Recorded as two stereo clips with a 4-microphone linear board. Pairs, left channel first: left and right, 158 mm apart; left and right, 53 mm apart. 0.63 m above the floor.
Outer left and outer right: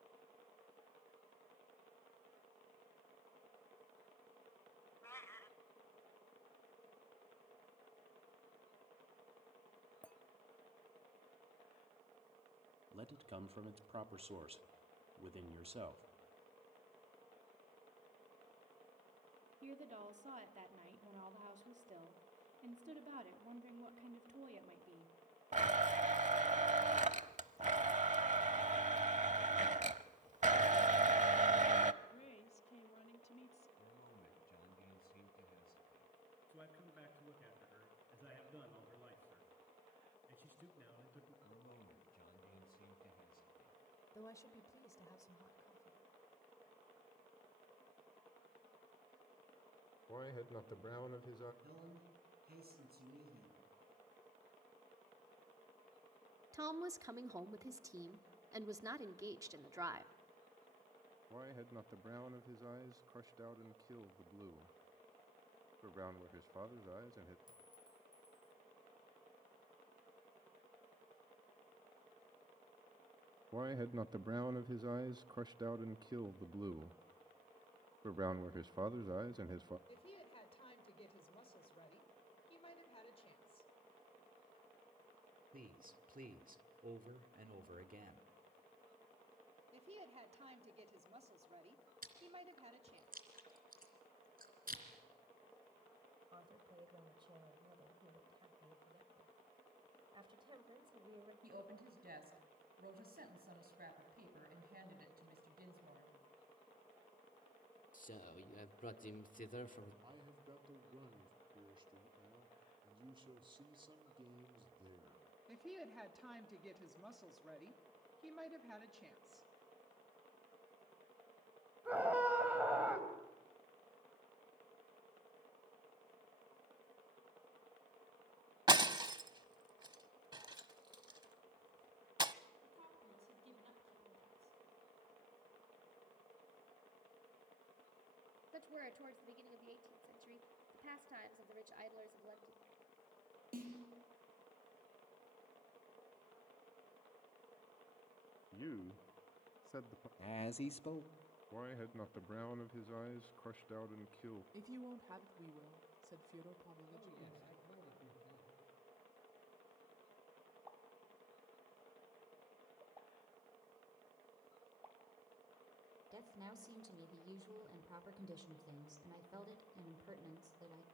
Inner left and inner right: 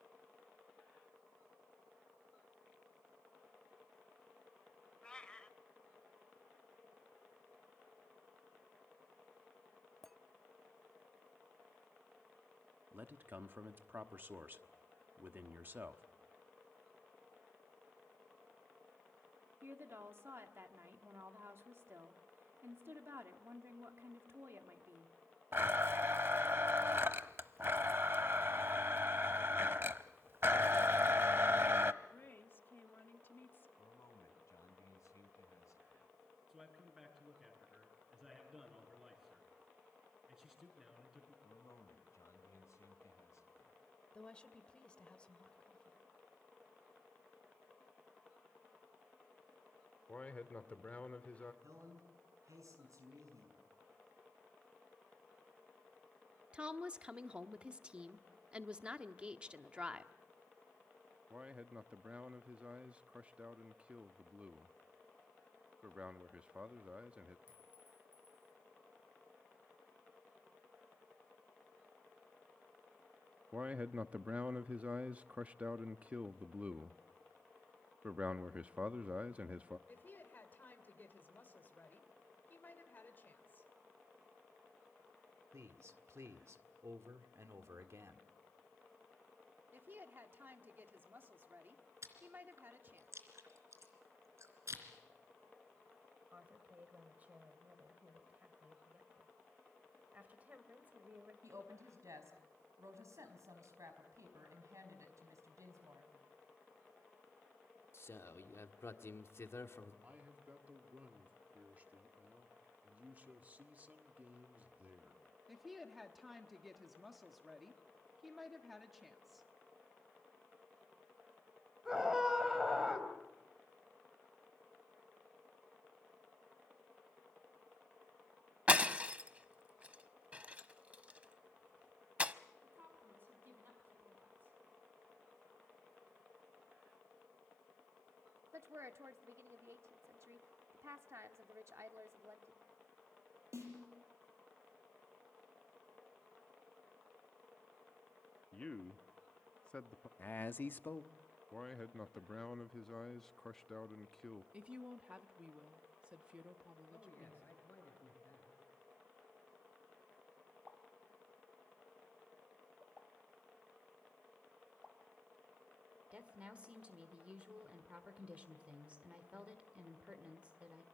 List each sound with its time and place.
5.0 s a cat meowing: 15° left (ahead or behind), 0.9 m
10.0 s a clink: 10° left (ahead or behind), 0.5 m
12.9 s a man speaking: 40° right (ahead or behind), 1.1 m
19.6 s a woman speaking: 50° right (ahead or behind), 1.7 m
25.5 s a blender: 50° right (ahead or behind), 0.8 m
32.0 s a woman speaking: 45° left (ahead or behind), 1.4 m
33.8 s a man speaking: 80° left, 3.5 m
36.5 s a man speaking: 10° right (ahead or behind), 6.5 m
41.4 s a man speaking: 75° left (ahead or behind), 3.5 m
44.1 s a woman speaking: 20° left (ahead or behind), 1.9 m
50.1 s a man speaking: 30° left (ahead or behind), 1.5 m
51.6 s a man speaking: 85° right, 6 m
56.5 s a woman speaking: 20° right (ahead or behind), 1.0 m
61.3 s a man speaking: 20° right (ahead or behind), 0.6 m
67.5 s a clink: 30° right (ahead or behind), 3 m
73.5 s a man speaking: 25° right (ahead or behind), 0.6 m
79.9 s a woman speaking: 40° left (ahead or behind), 2 m
85.5 s a man speaking: 60° right (ahead or behind), 1.7 m
89.7 s a woman speaking: 40° right (ahead or behind), 1.7 m
92.0 s chewing: 65° right (ahead or behind), 3 m
96.3 s a woman speaking: 30° right (ahead or behind), 2 m
101.4 s a woman speaking: 75° right (ahead or behind), 4.5 m
107.9 s a man speaking: 55° left (ahead or behind), 1.6 m
110.0 s a man speaking: 30° right (ahead or behind), 1.6 m
115.5 s a woman speaking: centre (ahead or behind), 1.3 m
121.8 s a scream: 10° right (ahead or behind), 4.5 m
128.7 s breaking glass: 30° right (ahead or behind), 0.6 m
132.6 s a woman speaking: 40° right (ahead or behind), 6 m
138.5 s a woman speaking: 55° right (ahead or behind), 1.2 m
143.5 s a snare drum: 65° right (ahead or behind), 7 m
148.5 s a man speaking: 25° left (ahead or behind), 0.6 m
150.2 s a man speaking: 40° left (ahead or behind), 0.7 m
151.5 s a man speaking: 10° left (ahead or behind), 0.6 m
154.5 s a woman speaking: 20° right (ahead or behind), 0.9 m
156.9 s a man speaking: 35° left (ahead or behind), 9.5 m
160.7 s a pop: 15° right (ahead or behind), 1.7 m
166.1 s a woman speaking: 25° right (ahead or behind), 1.6 m